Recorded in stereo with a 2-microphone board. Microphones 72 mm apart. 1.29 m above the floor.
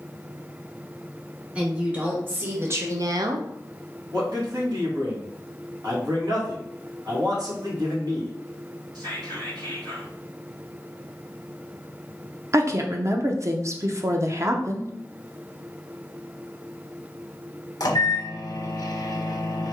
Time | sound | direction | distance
1.6 | a woman speaking | 20° right (ahead or behind) | 1.9 m
4.1 | a man speaking | 65° right (ahead or behind) | 2.0 m
8.9 | whispering | 75° right (ahead or behind) | 2.5 m
12.5 | a woman speaking | 40° right (ahead or behind) | 0.6 m
17.8 | a microwave | 60° left (ahead or behind) | 0.7 m